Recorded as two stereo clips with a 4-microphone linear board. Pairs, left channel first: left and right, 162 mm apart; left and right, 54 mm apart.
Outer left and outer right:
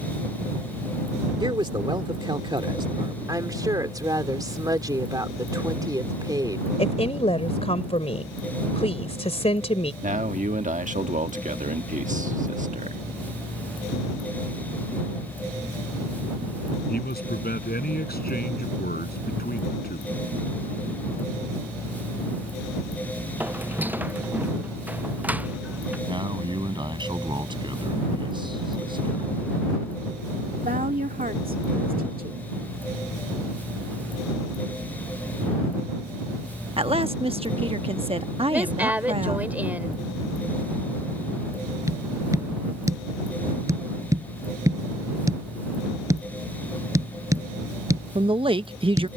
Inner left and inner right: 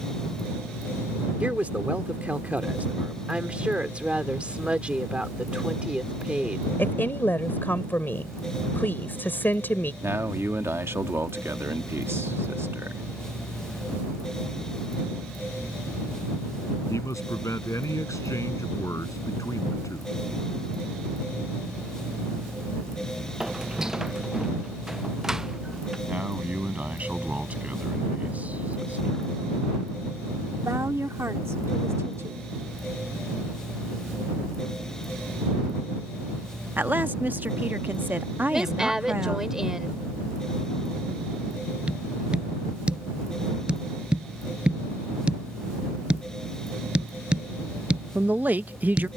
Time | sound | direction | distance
1.4 | a man speaking | 30° right (ahead or behind) | ?
3.3 | a woman speaking | 25° right (ahead or behind) | ?
6.8 | a woman speaking | 40° left (ahead or behind) | ?
10.0 | a man speaking | 50° right (ahead or behind) | ?
16.9 | a man speaking | 70° left (ahead or behind) | ?
23.4 | footsteps | 10° right (ahead or behind) | ?
26.1 | a man speaking | 30° right (ahead or behind) | ?
30.6 | a woman speaking | 60° right (ahead or behind) | ?
36.8 | a woman speaking | 35° right (ahead or behind) | ?
38.5 | a woman speaking | 10° right (ahead or behind) | ?
41.9 | tapping | 20° right (ahead or behind) | ?
48.1 | a man speaking | 35° right (ahead or behind) | ?